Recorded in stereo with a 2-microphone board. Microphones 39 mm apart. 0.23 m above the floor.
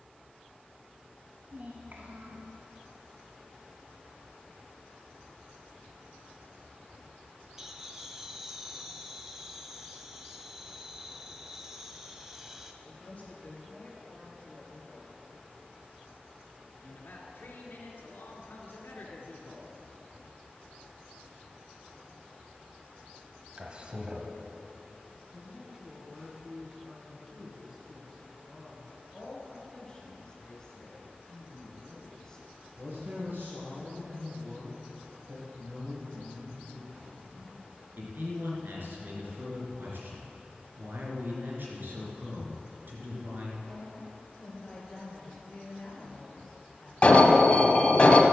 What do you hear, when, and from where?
1.5 s a child speaking: 45° right (ahead or behind), 1.1 m; by 2.5 s 60° right (ahead or behind), 1.7 m
7.6 s laughter: 10° right (ahead or behind), 1.2 m
12.8 s a woman speaking: 35° left (ahead or behind), 3.5 m
16.8 s a man speaking: 60° left (ahead or behind), 2 m
23.6 s a man speaking: 30° right (ahead or behind), 1.3 m
25.3 s a man speaking: 15° right (ahead or behind), 2.5 m
29.1 s a woman speaking: 15° left (ahead or behind), 3 m
32.8 s a woman speaking: 60° right (ahead or behind), 4 m
38.0 s a man speaking: 60° right (ahead or behind), 3 m
43.7 s a woman speaking: 20° left (ahead or behind), 4.5 m
47.0 s an alarm: 35° left (ahead or behind), 1.3 m